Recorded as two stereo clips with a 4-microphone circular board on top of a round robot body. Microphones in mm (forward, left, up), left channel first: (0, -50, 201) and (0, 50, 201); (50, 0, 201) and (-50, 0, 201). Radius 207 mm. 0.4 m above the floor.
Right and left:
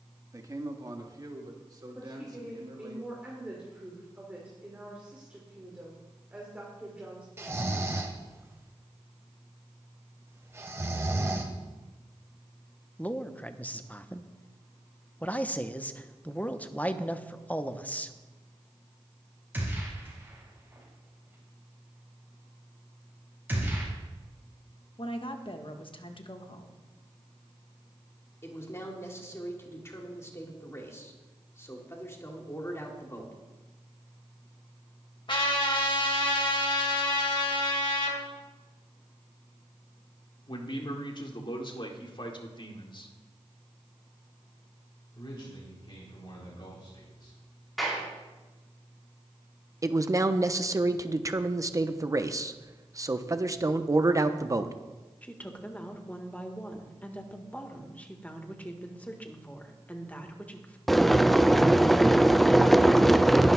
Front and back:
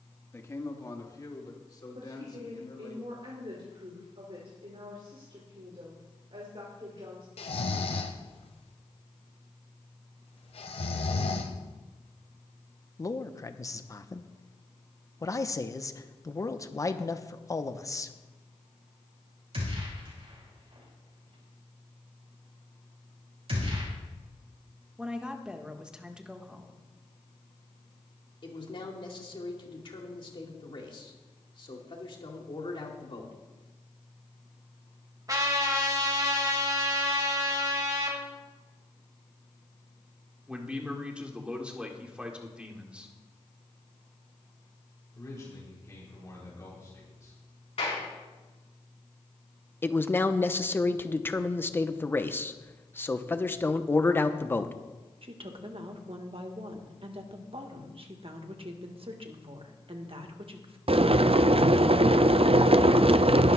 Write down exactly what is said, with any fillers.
They came upon a few, but so But he dense and gave a interlinked. more evident proof of it in our sister kingdom, as Doctor Johnston states. Lord, cried Missus Boffin. What I say is, the world's wide enough for all of us. When I got better, it was time to go home. It was now necessary to determine the state of the race, so Featherstone ordered out the vote. When Beamer reaches the Lotus Lake, he fights with demons. Originally, he came from one of the Gulf states. It was now necessary to determine the state of the race, so Featherstone ordered out the vote. She took them out one by one, and at the bottom she found what she had been searching for, and that which had...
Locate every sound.
0.3 s a man speaking: 55° left, 1.4 m; by 3.0 s 45° left, 4 m
1.9 s a woman speaking: 165° left, 3 m
7.4 s snoring: 25° left, 0.9 m
13.0 s a man speaking: 25° right, 1.0 m
19.5 s a gunshot: 160° left, 5.5 m
25.0 s a woman speaking: 100° right, 1.5 m
28.4 s a man speaking: 30° right, 2.5 m
35.3 s a trumpet: 125° right, 2 m
40.5 s a man speaking: 100° right, 2 m
45.1 s a man speaking: 55° right, 3.5 m
47.8 s a clap: straight ahead, 4 m
49.8 s a man speaking: 55° left, 1.0 m
55.2 s a woman speaking: 165° right, 1.6 m
60.9 s boiling: straight behind, 0.6 m